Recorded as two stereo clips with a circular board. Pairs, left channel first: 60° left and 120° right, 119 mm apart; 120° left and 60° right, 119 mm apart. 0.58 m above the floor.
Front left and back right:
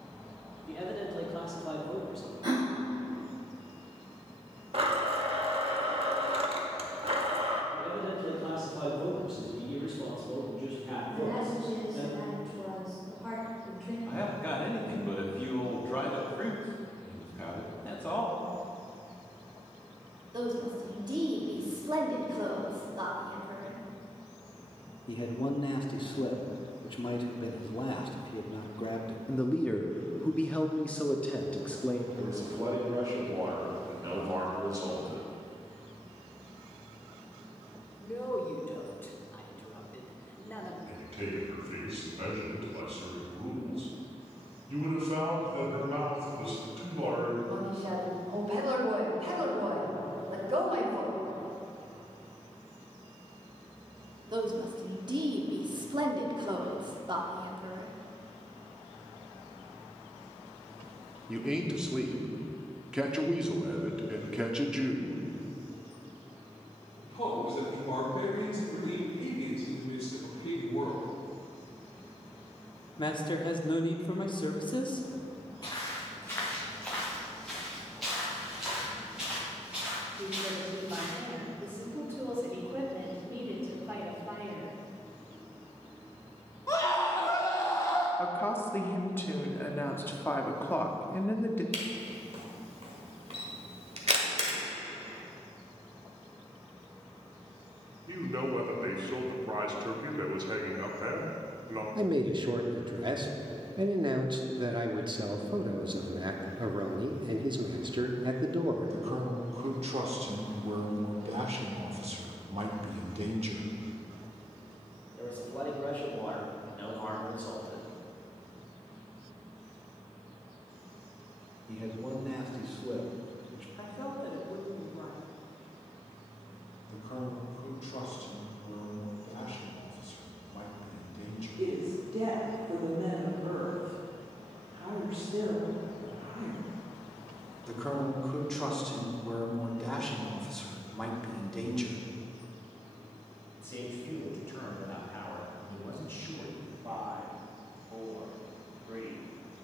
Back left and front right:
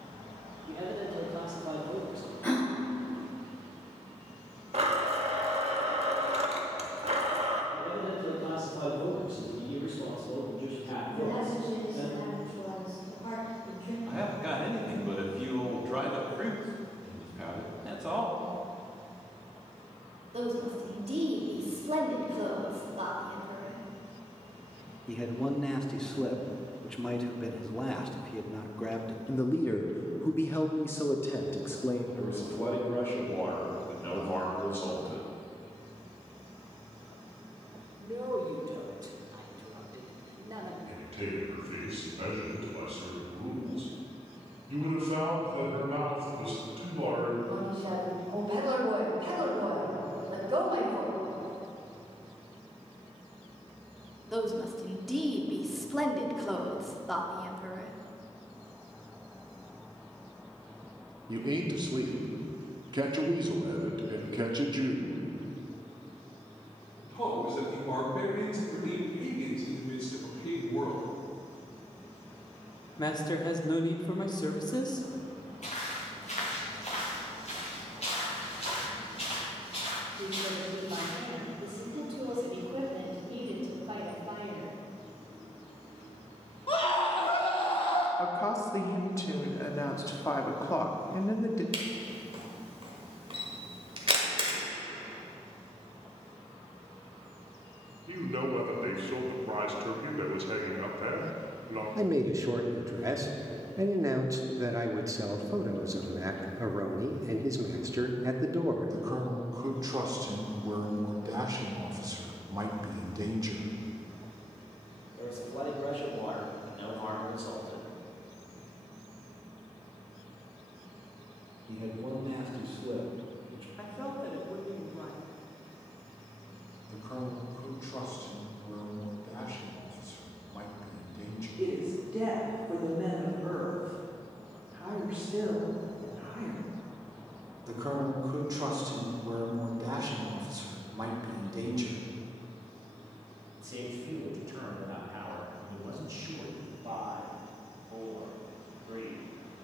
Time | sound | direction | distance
0.7 | a man speaking | 25° right | 1.1 m
2.4 | a gasp | 170° right | 3.5 m
4.7 | a blender | 85° right | 0.9 m
7.7 | a man speaking | 155° left | 2 m
11.1 | a woman speaking | 150° left | 1.6 m
14.1 | a man speaking | 15° left | 1.1 m
20.3 | a woman speaking | 70° right | 2 m
25.1 | a man speaking | 35° left | 0.9 m
29.3 | a man speaking | 115° left | 0.6 m
32.1 | a man speaking | 175° right | 2 m
38.0 | a man speaking | 10° right | 1.2 m
40.9 | a man speaking | 90° right | 3 m
47.4 | a woman speaking | 100° right | 3 m
54.3 | a woman speaking | 150° right | 1.0 m
61.3 | a man speaking | 40° right | 1.0 m
67.0 | a man speaking | 90° left | 2.5 m
73.0 | a man speaking | 80° left | 0.8 m
75.6 | footsteps | 115° left | 2 m
80.2 | a woman speaking | 55° right | 1.5 m
86.7 | a scream | 115° left | 0.9 m
88.2 | a woman speaking | 105° left | 0.7 m
91.7 | a camera shutter | 95° right | 1.4 m
98.1 | a man speaking | 75° right | 1.1 m
102.0 | a man speaking | 105° right | 0.7 m
108.9 | a man speaking | 115° right | 1.1 m
115.2 | a man speaking | 135° left | 2.5 m
121.7 | a man speaking | 35° right | 2 m
123.8 | a woman speaking | 55° left | 1.4 m
126.9 | a man speaking | 55° left | 1.9 m
131.6 | a woman speaking | 135° right | 1.5 m
137.7 | a man speaking | 25° right | 1.4 m
143.6 | a man speaking | 5° right | 1.9 m
146.8 | a man speaking | 85° right | 2.5 m